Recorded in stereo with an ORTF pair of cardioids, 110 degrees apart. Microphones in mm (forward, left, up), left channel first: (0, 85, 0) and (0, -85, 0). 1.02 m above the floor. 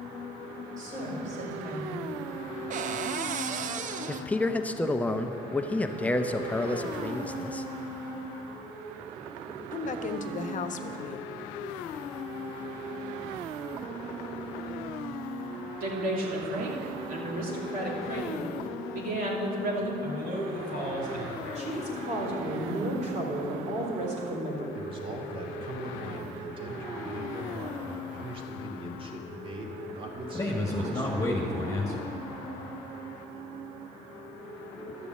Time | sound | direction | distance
0.8 | a woman speaking | 55° right | 4.5 m
2.7 | a cupboard door | 50° right | 0.5 m
4.1 | a man speaking | 10° left | 0.7 m
9.7 | a woman speaking | 50° left | 1.0 m
15.8 | a woman speaking | 60° right | 3 m
20.0 | a man speaking | 60° right | 5 m
21.6 | a woman speaking | 45° right | 3.5 m
24.8 | a man speaking | 30° right | 2 m
30.3 | a man speaking | 20° left | 1.8 m